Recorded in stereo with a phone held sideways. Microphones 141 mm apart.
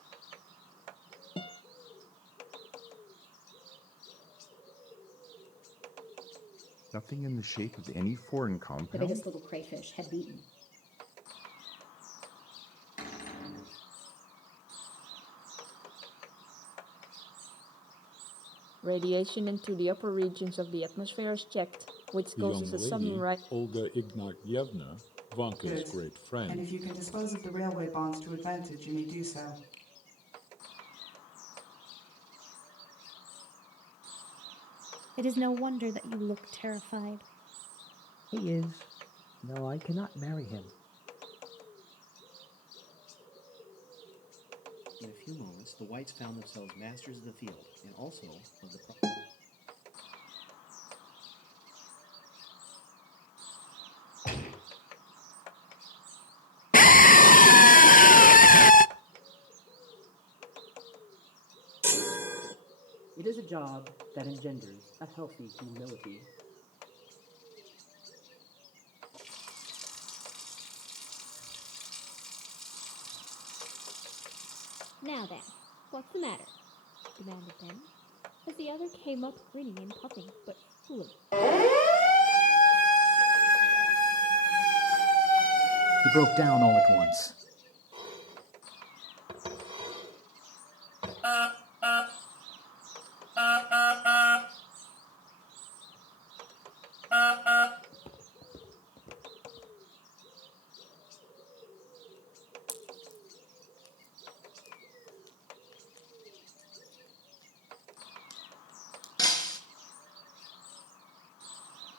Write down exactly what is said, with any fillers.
Nothing in the shape of any foreign compound? The biggest little crayfish had beaten. Radiation into the upper regions of the atmosphere is checked, which causes a sudden rise. Olga Ignatyevna, Vanka's Good. great friend. And if you can dispose of the railway bonds to advantage, you may do so. It is no wonder that you look terrified. He is. No, I cannot marry him. In a few moments, the whites found themselves masters of the field, and also of the pro- It is a job that engenders a healthy humility. Now then, what's the matter? Demanded Ben, as the other came up grinning and puffing, but full of... He broke down all at once.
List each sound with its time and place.
1.4 s a guitar: 40° left (ahead or behind), 0.8 m
6.9 s a man speaking: 25° left (ahead or behind), 0.5 m
8.9 s a woman speaking: 55° left (ahead or behind), 1.5 m
13.0 s a cupboard door: 75° left (ahead or behind), 8 m
18.8 s a woman speaking: 35° right (ahead or behind), 0.9 m
22.4 s a man speaking: 35° left (ahead or behind), 0.7 m
25.6 s a woman speaking: 45° left (ahead or behind), 9 m
29.7 s a finger snap: 35° left (ahead or behind), 6.5 m
35.2 s a woman speaking: 65° right (ahead or behind), 0.8 m
38.3 s a man speaking: 20° left (ahead or behind), 0.6 m
45.0 s a man speaking: 70° left (ahead or behind), 1.4 m
49.0 s a guitar: 20° right (ahead or behind), 2.5 m
54.2 s a gunshot: 75° left (ahead or behind), 4.5 m
56.7 s a scream: 75° left (ahead or behind), 0.5 m
61.8 s a chime: 15° right (ahead or behind), 1.3 m
63.2 s a woman speaking: 20° right (ahead or behind), 1.8 m
69.1 s a running tap: 5° left (ahead or behind), 2 m
75.0 s a woman speaking: 45° left (ahead or behind), 0.8 m
81.3 s a siren: 65° left (ahead or behind), 7.5 m; by 87.0 s 85° left, 15 m
86.0 s a man speaking: 20° left (ahead or behind), 1.5 m
87.9 s dishes clattering: 35° right (ahead or behind), 5.5 m
91.2 s a car horn: 10° right (ahead or behind), 3 m
97.9 s footsteps: 50° left (ahead or behind), 1.6 m; by 99.7 s 60° left (ahead or behind), 3.5 m
102.7 s a pop: 25° left (ahead or behind), 3 m
109.2 s breaking glass: 30° left (ahead or behind), 4 m